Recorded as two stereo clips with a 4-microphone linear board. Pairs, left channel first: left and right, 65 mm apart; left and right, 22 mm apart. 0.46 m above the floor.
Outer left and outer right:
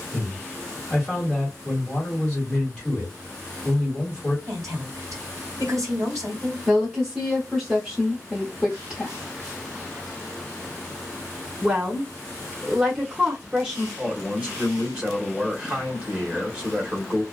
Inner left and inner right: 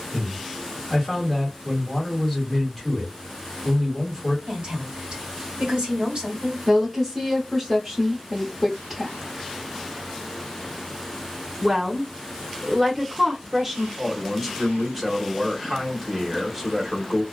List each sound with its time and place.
0.1 s a man speaking: 10° left (ahead or behind), 1.5 m
4.5 s a woman speaking: 60° right (ahead or behind), 1.7 m
6.7 s a woman speaking: 5° right (ahead or behind), 1.1 m
11.6 s a woman speaking: 10° right (ahead or behind), 0.9 m
14.0 s a man speaking: 15° right (ahead or behind), 1.1 m